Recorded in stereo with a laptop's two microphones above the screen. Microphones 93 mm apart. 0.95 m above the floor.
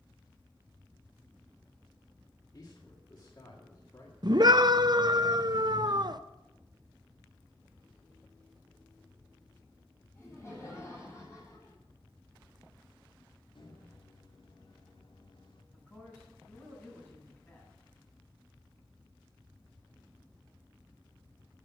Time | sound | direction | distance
2.5 | a man speaking | 50° left (ahead or behind) | 2.0 m
4.2 | a scream | 50° right (ahead or behind) | 0.6 m
10.1 | laughter | 30° left (ahead or behind) | 8 m
13.6 | a microwave | 65° left (ahead or behind) | 2.5 m
15.7 | a man speaking | 20° left (ahead or behind) | 8 m